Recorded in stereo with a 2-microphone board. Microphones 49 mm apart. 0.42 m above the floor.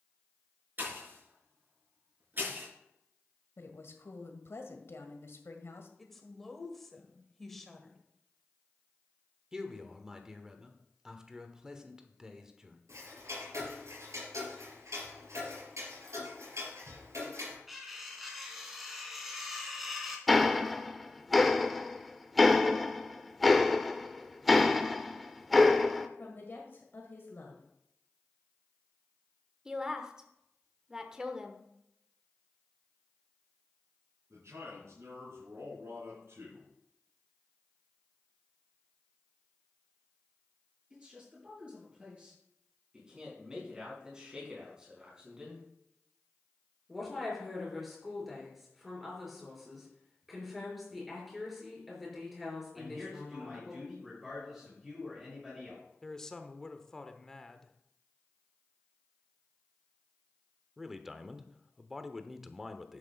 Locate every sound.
0.8 s a pop: 45° right (ahead or behind), 5.5 m
3.6 s a woman speaking: 60° left (ahead or behind), 1.6 m
6.0 s a woman speaking: 5° left (ahead or behind), 1.8 m
9.5 s a man speaking: 15° right (ahead or behind), 1.3 m
12.9 s ticking: 85° right, 5 m
17.7 s cutlery clinking: 5° right (ahead or behind), 2.5 m
20.3 s ticking: centre (ahead or behind), 0.8 m
26.2 s a woman speaking: 50° left (ahead or behind), 2.0 m
29.6 s a woman speaking: 15° right (ahead or behind), 1.1 m
34.3 s a man speaking: 70° right (ahead or behind), 4.5 m
40.9 s a man speaking: 20° right (ahead or behind), 6.5 m
42.9 s a man speaking: 20° right (ahead or behind), 5 m
46.9 s a woman speaking: 5° right (ahead or behind), 6 m
52.8 s a man speaking: centre (ahead or behind), 5.5 m
56.0 s a man speaking: 10° left (ahead or behind), 0.9 m
60.8 s a man speaking: 5° right (ahead or behind), 0.8 m